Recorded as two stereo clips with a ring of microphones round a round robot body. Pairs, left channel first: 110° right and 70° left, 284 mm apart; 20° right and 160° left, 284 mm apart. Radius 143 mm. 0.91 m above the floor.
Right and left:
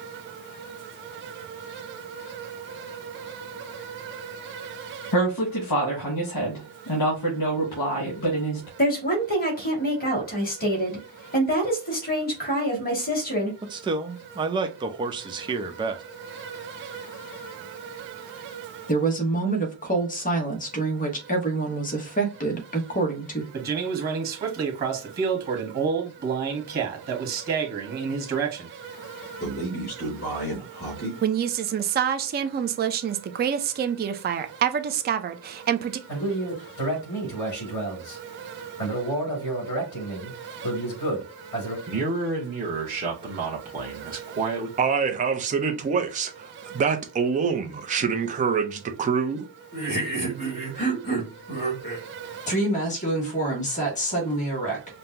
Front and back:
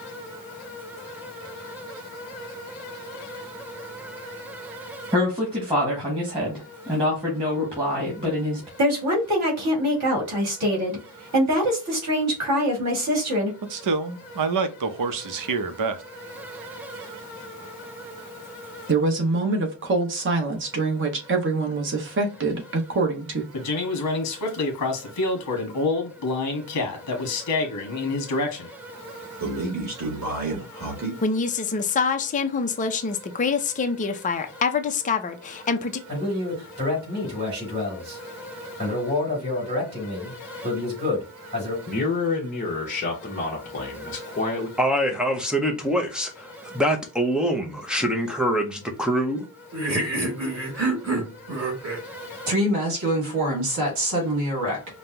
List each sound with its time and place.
5.1 s a woman speaking: 130° right, 1.8 m
8.8 s a woman speaking: 170° right, 2.5 m
13.6 s a man speaking: 140° left, 0.7 m
18.9 s a woman speaking: 165° right, 1.1 m
23.5 s a man speaking: 10° left, 1.6 m
29.4 s a man speaking: 170° right, 3 m
31.2 s a woman speaking: 30° left, 0.6 m
36.1 s a man speaking: 145° right, 3.5 m
41.9 s a man speaking: 25° left, 1.1 m
44.8 s a man speaking: 75° left, 0.7 m
49.7 s laughter: 170° right, 3 m
52.5 s a woman speaking: 175° right, 2 m